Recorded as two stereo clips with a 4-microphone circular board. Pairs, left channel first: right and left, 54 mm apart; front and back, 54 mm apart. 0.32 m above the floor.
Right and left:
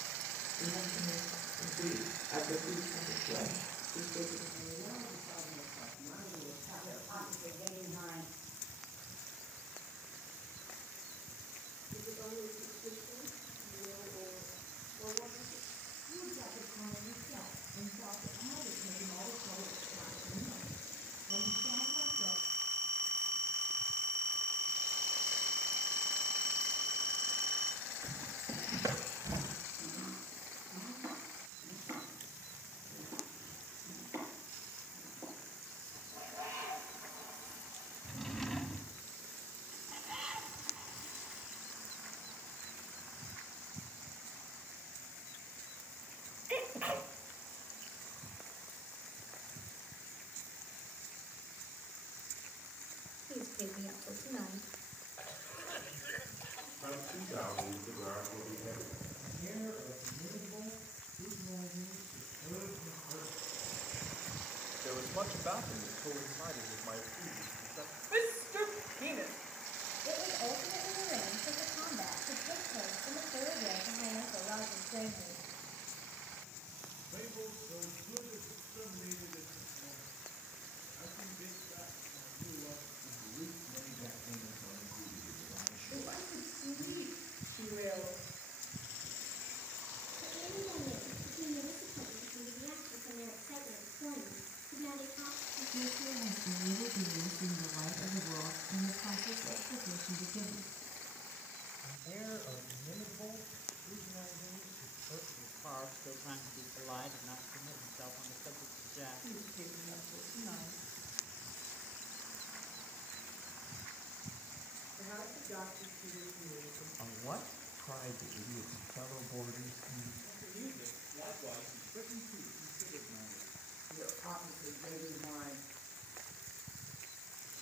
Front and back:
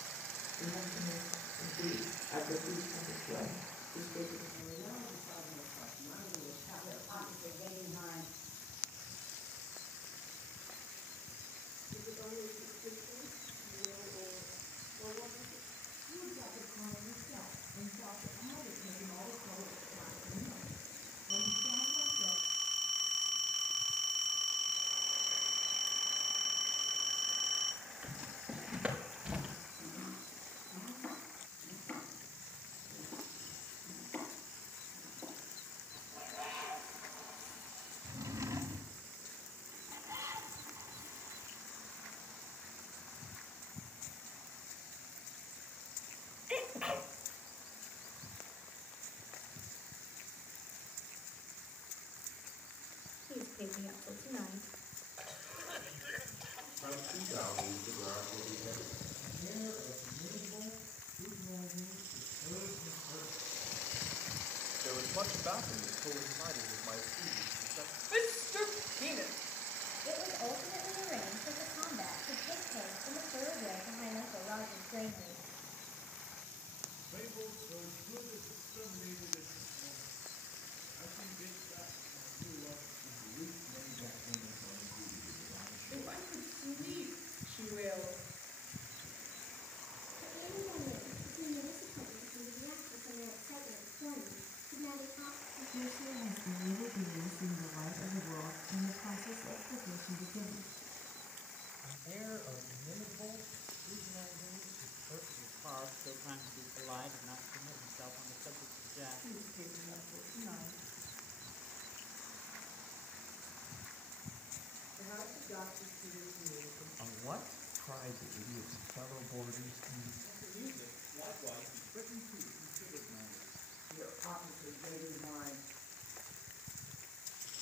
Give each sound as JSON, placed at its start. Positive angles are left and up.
{"t": 0.6, "sound": "a woman speaking", "azimuth_deg": 20, "distance_m": 6.0}
{"t": 4.5, "sound": "a man speaking", "azimuth_deg": 50, "distance_m": 3.5}
{"t": 6.8, "sound": "a woman speaking", "azimuth_deg": 40, "distance_m": 6.0}
{"t": 11.9, "sound": "a woman speaking", "azimuth_deg": 20, "distance_m": 7.5}
{"t": 16.1, "sound": "a woman speaking", "azimuth_deg": -5, "distance_m": 6.5}
{"t": 21.3, "sound": "a phone ringing", "azimuth_deg": 90, "distance_m": 1.2}
{"t": 28.0, "sound": "footsteps", "azimuth_deg": 110, "distance_m": 5.0}
{"t": 29.8, "sound": "chopping", "azimuth_deg": 50, "distance_m": 5.0}
{"t": 35.9, "sound": "a bird", "azimuth_deg": 80, "distance_m": 4.0}
{"t": 38.0, "sound": "a drawer", "azimuth_deg": -175, "distance_m": 0.5}
{"t": 39.7, "sound": "a bird", "azimuth_deg": 165, "distance_m": 0.9}
{"t": 46.5, "sound": "a sneeze", "azimuth_deg": 120, "distance_m": 1.1}
{"t": 53.3, "sound": "a woman speaking", "azimuth_deg": -5, "distance_m": 1.3}
{"t": 55.2, "sound": "a cough", "azimuth_deg": -105, "distance_m": 1.0}
{"t": 56.8, "sound": "a man speaking", "azimuth_deg": 20, "distance_m": 8.0}
{"t": 59.1, "sound": "a man speaking", "azimuth_deg": 0, "distance_m": 7.0}
{"t": 64.8, "sound": "a man speaking", "azimuth_deg": 130, "distance_m": 1.2}
{"t": 68.1, "sound": "a shout", "azimuth_deg": 80, "distance_m": 1.4}
{"t": 70.0, "sound": "a woman speaking", "azimuth_deg": 95, "distance_m": 1.5}
{"t": 76.9, "sound": "a man speaking", "azimuth_deg": 45, "distance_m": 5.0}
{"t": 83.0, "sound": "a man speaking", "azimuth_deg": 0, "distance_m": 8.0}
{"t": 85.9, "sound": "a woman speaking", "azimuth_deg": 110, "distance_m": 5.5}
{"t": 90.2, "sound": "a woman speaking", "azimuth_deg": 25, "distance_m": 5.5}
{"t": 95.7, "sound": "a woman speaking", "azimuth_deg": -20, "distance_m": 2.0}
{"t": 101.8, "sound": "a man speaking", "azimuth_deg": -100, "distance_m": 1.1}
{"t": 105.3, "sound": "a man speaking", "azimuth_deg": -175, "distance_m": 0.9}
{"t": 109.2, "sound": "a woman speaking", "azimuth_deg": 160, "distance_m": 1.4}
{"t": 115.0, "sound": "a woman speaking", "azimuth_deg": 10, "distance_m": 4.5}
{"t": 117.0, "sound": "a woman speaking", "azimuth_deg": -125, "distance_m": 1.1}
{"t": 120.2, "sound": "a man speaking", "azimuth_deg": 35, "distance_m": 6.5}
{"t": 121.9, "sound": "a man speaking", "azimuth_deg": 100, "distance_m": 4.0}
{"t": 123.9, "sound": "a woman speaking", "azimuth_deg": -5, "distance_m": 7.0}